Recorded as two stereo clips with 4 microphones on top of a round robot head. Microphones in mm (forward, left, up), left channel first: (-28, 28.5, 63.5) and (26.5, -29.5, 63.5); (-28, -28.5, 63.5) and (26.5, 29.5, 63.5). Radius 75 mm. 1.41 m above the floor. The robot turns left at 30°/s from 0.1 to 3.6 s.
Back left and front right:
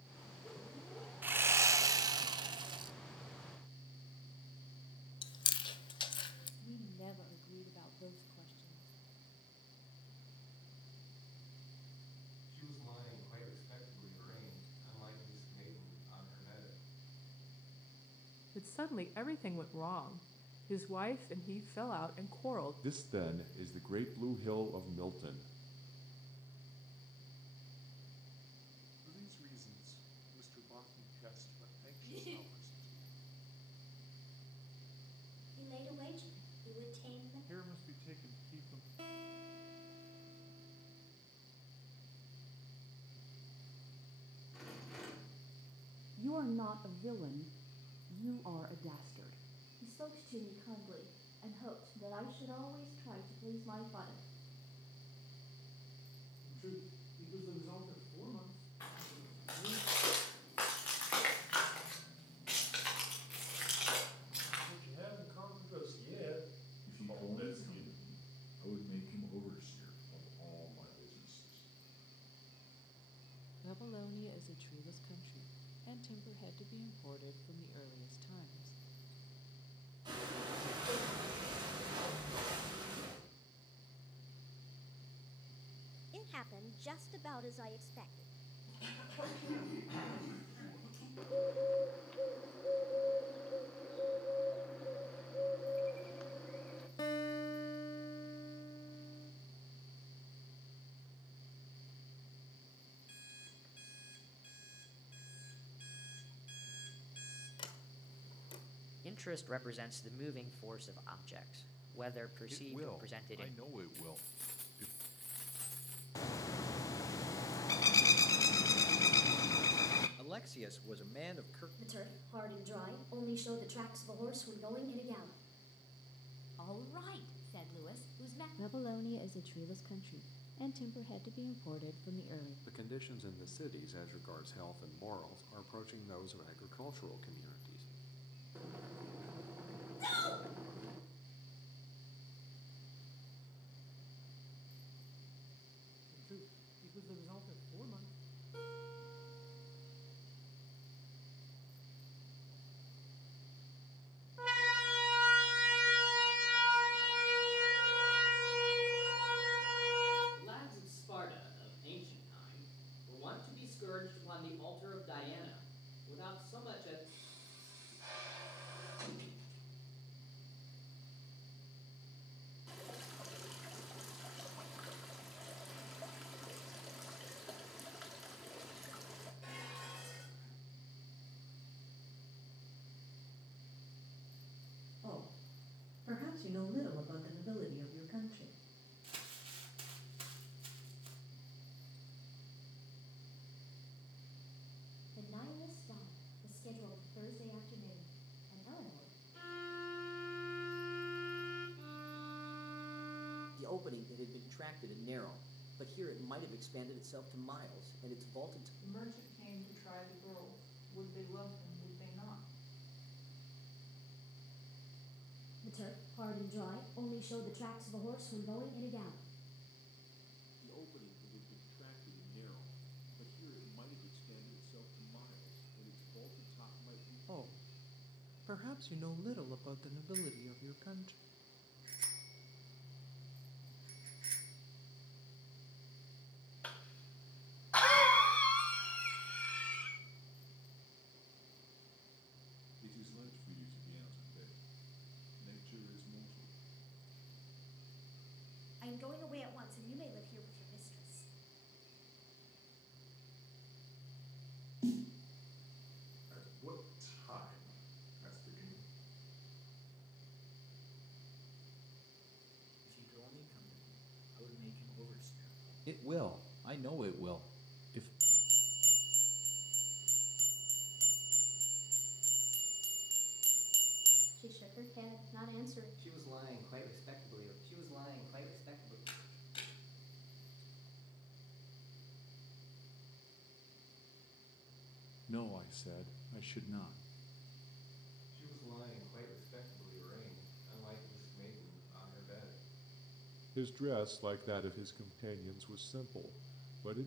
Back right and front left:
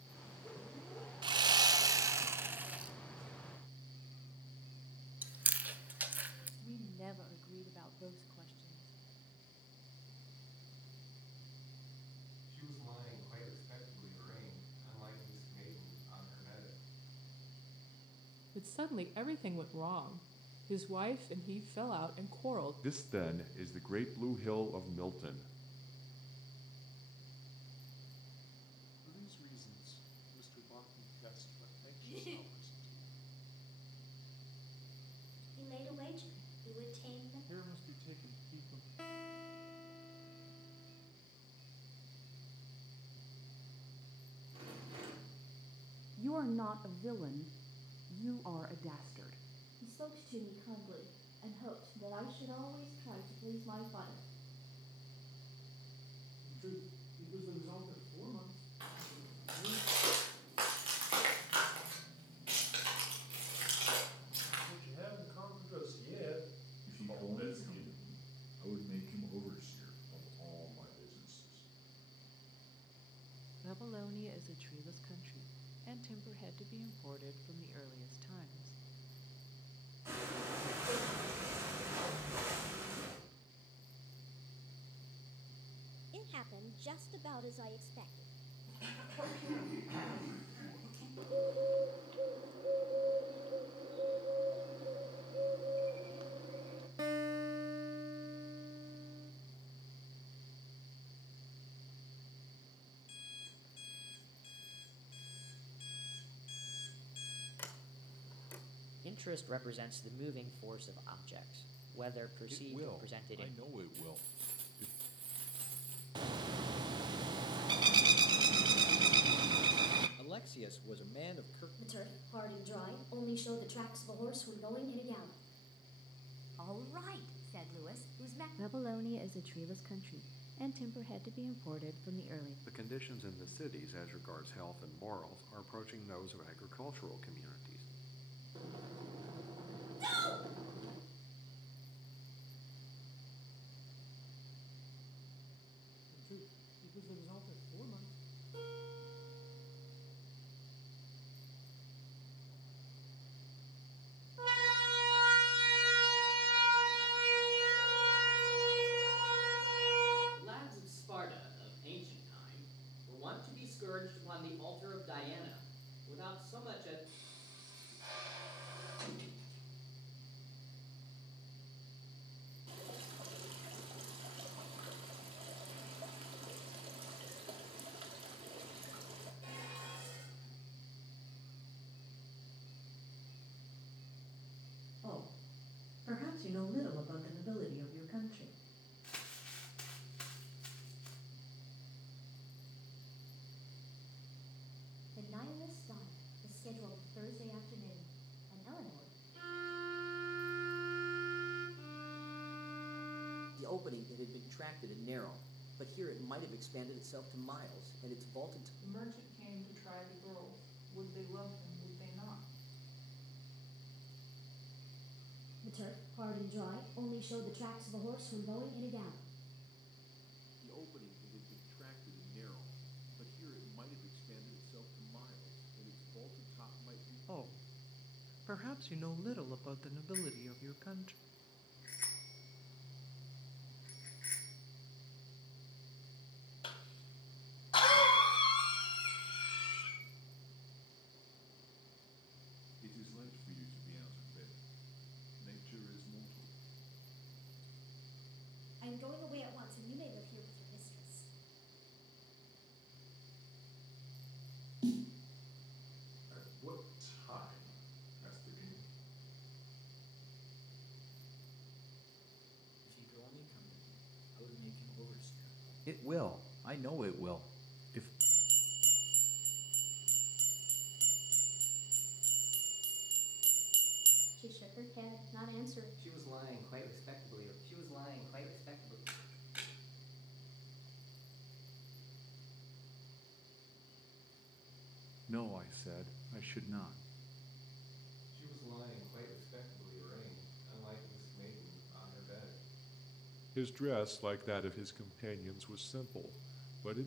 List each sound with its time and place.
1.2 s sawing: 20° left, 0.8 m; by 2.9 s 30° right, 0.8 m
5.2 s chewing: 115° left, 0.7 m
6.6 s a woman speaking: 130° left, 1.3 m
12.5 s a man speaking: 100° left, 10 m
18.6 s a woman speaking: 70° left, 0.5 m
22.8 s a man speaking: 30° right, 0.7 m
29.1 s a man speaking: 100° right, 1.7 m
32.0 s a giggle: 35° right, 2.5 m
35.6 s a woman speaking: 30° right, 7 m
37.5 s a man speaking: 25° left, 1.0 m
39.0 s a guitar: 50° right, 1.9 m
44.5 s a rattle: 45° left, 5 m
46.2 s a woman speaking: 20° right, 0.8 m
49.8 s a woman speaking: 15° left, 2.5 m
56.4 s a man speaking: 75° left, 4.5 m
58.8 s footsteps: 80° left, 7 m; by 64.7 s 35° left, 6.5 m
64.7 s a man speaking: 5° right, 6 m
66.9 s a man speaking: 100° left, 1.9 m
73.6 s a woman speaking: 120° left, 0.9 m
80.0 s breathing: 15° right, 3.5 m
86.1 s a woman speaking: 45° left, 0.6 m
88.7 s throat clearing: 110° left, 8.5 m
91.2 s a bird: 55° left, 1.4 m
97.0 s a guitar: 90° left, 1.4 m
103.1 s an alarm clock: 115° right, 1.3 m
107.6 s a sliding door: 160° left, 1.2 m
109.0 s a man speaking: 45° left, 0.8 m
112.5 s a man speaking: 55° left, 0.7 m
113.9 s keys jangling: 45° left, 1.6 m
116.2 s a bird: 85° left, 0.7 m
120.2 s a man speaking: 135° right, 0.6 m
121.8 s a woman speaking: 90° right, 3 m
126.6 s a woman speaking: 105° left, 1.4 m
128.6 s a woman speaking: 115° left, 0.7 m
132.7 s a man speaking: 155° left, 1.1 m
138.6 s boiling: 20° left, 2.0 m
140.0 s a shout: 85° left, 8 m
146.1 s a man speaking: 115° right, 0.9 m
148.5 s a guitar: 60° left, 6 m
154.4 s a siren: 35° left, 2.5 m; by 160.3 s 30° left, 6 m
160.4 s a man speaking: 95° left, 5 m
167.1 s a pop: 5° left, 6 m
172.7 s dripping: 40° left, 1.8 m
179.4 s dishes clattering: 40° left, 4 m
185.0 s a woman speaking: 15° right, 5 m
189.0 s crumpling: 55° right, 2.5 m
195.2 s a woman speaking: 115° left, 2 m
199.3 s a violin: 60° left, 6 m
201.8 s a violin: 80° right, 3 m
203.6 s a man speaking: straight ahead, 1.5 m
208.8 s a woman speaking: 85° left, 5 m
215.6 s a woman speaking: 80° left, 1.7 m
220.6 s a man speaking: 120° left, 1.5 m
227.3 s a woman speaking: 30° right, 1.0 m
230.1 s a bicycle bell: 65° right, 2 m
236.6 s a cough: 150° right, 1.3 m
242.8 s a man speaking: 60° right, 1.9 m
248.8 s a woman speaking: 40° left, 3 m
254.8 s a snare drum: 10° left, 1.7 m
256.3 s a man speaking: 10° left, 4 m
262.9 s a man speaking: 95° right, 2.5 m
265.9 s a man speaking: 20° right, 0.8 m
268.2 s a bell: 5° left, 1.2 m
274.4 s a woman speaking: straight ahead, 2.5 m
276.0 s a man speaking: 5° right, 3.5 m
277.6 s a man speaking: 65° right, 7.5 m
279.1 s a camera shutter: 120° left, 3 m
285.3 s a man speaking: 120° left, 1.0 m
288.3 s a man speaking: 80° left, 5.5 m
293.6 s a man speaking: 40° right, 0.7 m